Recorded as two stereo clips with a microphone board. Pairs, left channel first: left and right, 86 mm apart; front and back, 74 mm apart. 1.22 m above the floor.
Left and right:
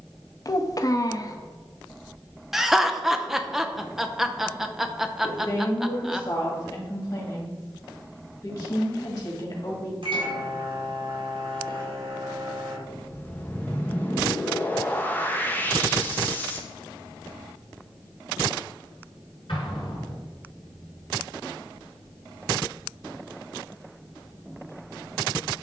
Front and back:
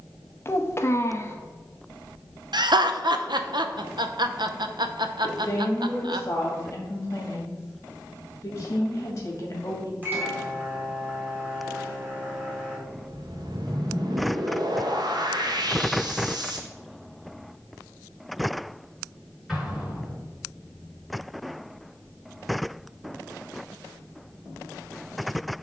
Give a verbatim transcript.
Puppe. The thing was soft and complaining. The king had taken a week.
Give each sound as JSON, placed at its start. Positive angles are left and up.
{"t": 0.5, "sound": "a child speaking", "azimuth_deg": 50, "distance_m": 0.7}
{"t": 2.5, "sound": "laughter", "azimuth_deg": -175, "distance_m": 0.6}
{"t": 5.2, "sound": "a woman speaking", "azimuth_deg": 50, "distance_m": 2.0}
{"t": 10.0, "sound": "a microwave", "azimuth_deg": -115, "distance_m": 2.0}
{"t": 12.9, "sound": "a whoosh", "azimuth_deg": 160, "distance_m": 0.9}
{"t": 19.5, "sound": "an explosion", "azimuth_deg": 90, "distance_m": 3.0}